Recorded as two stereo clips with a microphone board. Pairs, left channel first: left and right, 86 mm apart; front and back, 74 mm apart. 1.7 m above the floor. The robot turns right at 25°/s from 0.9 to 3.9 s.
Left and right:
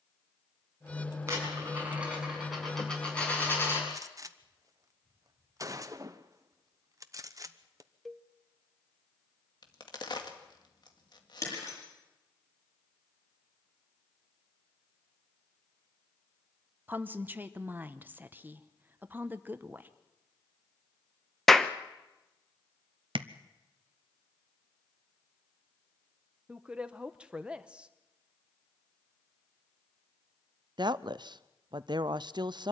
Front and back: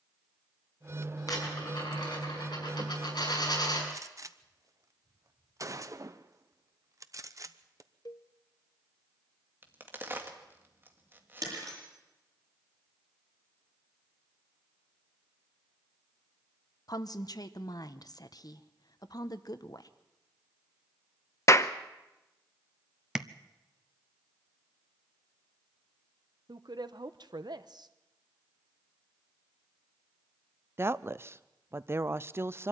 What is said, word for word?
Concentrate the mind, said he, upon the good way. Who could have hoped for this? Doubtless, but there are still some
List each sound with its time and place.
1.3 s a dropped coin: 35° right, 6 m; by 3.8 s 30° left, 6 m
3.9 s a gunshot: 135° right, 0.8 m
8.1 s a cowbell: 5° left, 0.9 m
9.6 s a crack: 120° left, 2 m
11.4 s breaking glass: 140° left, 8.5 m
16.9 s a woman speaking: 25° right, 1.0 m
21.5 s a clap: 5° left, 0.9 m
23.1 s tapping: 95° right, 0.8 m
26.5 s a woman speaking: 165° right, 1.1 m
30.8 s a woman speaking: 120° right, 0.6 m